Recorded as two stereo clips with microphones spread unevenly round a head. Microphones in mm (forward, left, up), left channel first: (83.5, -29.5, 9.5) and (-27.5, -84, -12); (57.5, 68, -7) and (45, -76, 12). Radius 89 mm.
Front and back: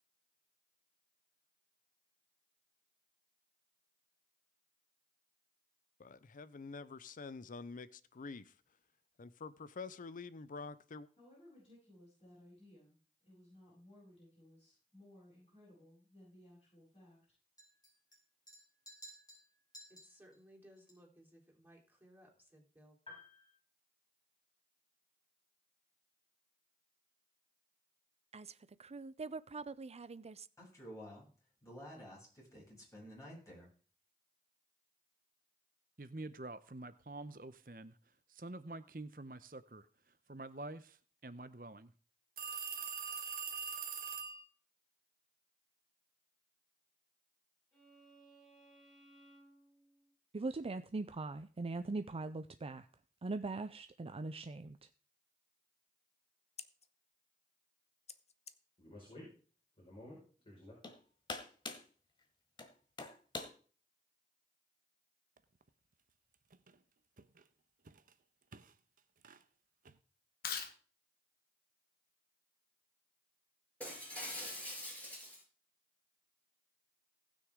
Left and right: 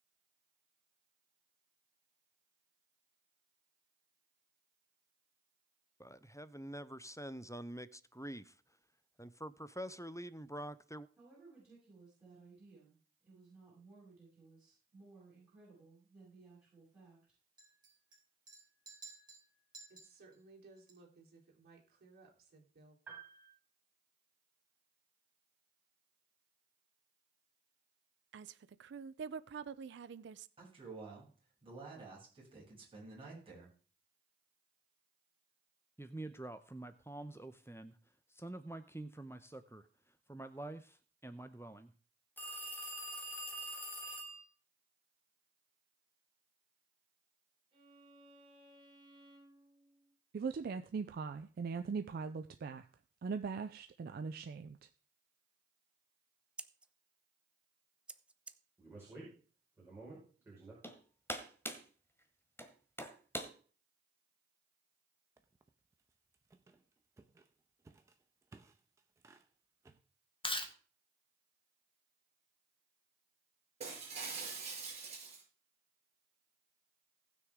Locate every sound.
6.0 s a man speaking: 25° left, 0.6 m
11.2 s a woman speaking: 20° right, 8 m
17.6 s a clink: 35° right, 5.5 m
19.9 s a woman speaking: 80° right, 3.5 m
23.1 s a piano: 20° right, 8.5 m
28.3 s a woman speaking: 120° right, 0.6 m
30.6 s a man speaking: 40° right, 7.5 m
36.0 s a man speaking: 165° left, 0.5 m
42.4 s a phone ringing: 170° left, 1.1 m
47.7 s a violin: 40° right, 10 m
50.3 s a woman speaking: 125° right, 0.5 m
56.6 s scissors: 15° right, 0.8 m
58.8 s a man speaking: 20° right, 5.5 m
60.8 s hammering: 10° left, 1.5 m
65.4 s a squeak: 160° right, 0.7 m
70.4 s chewing: 30° left, 1.4 m
73.8 s breaking glass: 55° right, 6 m